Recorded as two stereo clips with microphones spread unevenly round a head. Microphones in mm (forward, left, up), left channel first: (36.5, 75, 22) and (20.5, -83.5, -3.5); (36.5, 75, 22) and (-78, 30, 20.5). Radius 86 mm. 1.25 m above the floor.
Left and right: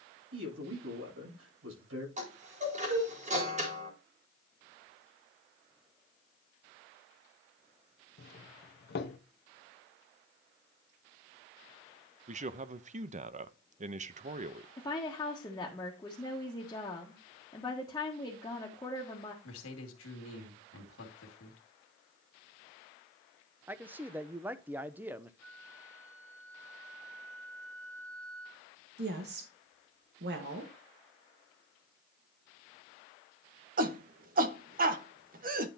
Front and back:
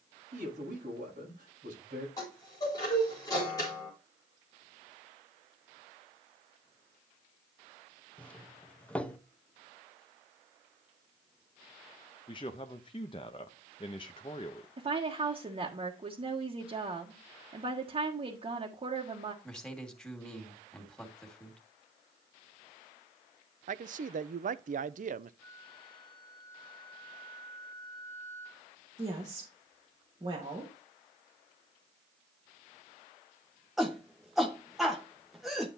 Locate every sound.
0.3 s a man speaking: 115° right, 7 m
2.2 s a chime: 50° right, 3.5 m
8.2 s a doorbell: 100° left, 0.9 m
12.3 s a man speaking: 45° right, 0.7 m
14.8 s a woman speaking: 160° left, 1.3 m
19.4 s a man speaking: 105° left, 2 m
23.7 s a man speaking: 170° right, 0.5 m
25.4 s a flute: 140° right, 2.5 m
29.0 s a woman speaking: 95° right, 1.5 m
33.8 s a shout: 70° right, 1.1 m